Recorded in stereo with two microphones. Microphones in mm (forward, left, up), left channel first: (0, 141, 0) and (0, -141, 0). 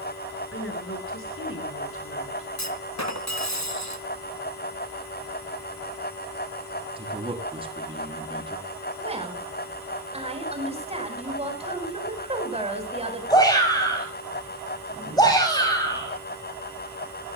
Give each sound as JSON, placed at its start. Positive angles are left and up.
{"t": 0.5, "sound": "a woman speaking", "side_deg": 50, "distance_m": 5.5}
{"t": 2.6, "sound": "a clunk", "side_deg": 70, "distance_m": 1.3}
{"t": 7.0, "sound": "a man speaking", "side_deg": -20, "distance_m": 3.5}
{"t": 9.0, "sound": "a woman speaking", "side_deg": -20, "distance_m": 5.0}
{"t": 13.3, "sound": "a shout", "side_deg": 15, "distance_m": 10.0}